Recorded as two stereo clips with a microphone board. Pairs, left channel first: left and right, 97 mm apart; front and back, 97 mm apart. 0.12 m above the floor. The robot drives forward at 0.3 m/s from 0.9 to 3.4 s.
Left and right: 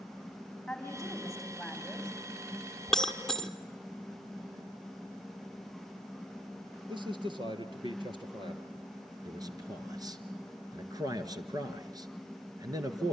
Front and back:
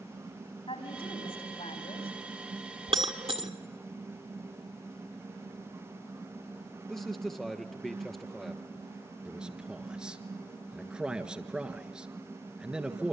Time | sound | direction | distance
0.7 | a woman speaking | 5° left | 6 m
2.9 | breaking glass | 175° left | 1.4 m
6.9 | a man speaking | 85° right | 2 m
9.2 | a man speaking | 105° right | 1.7 m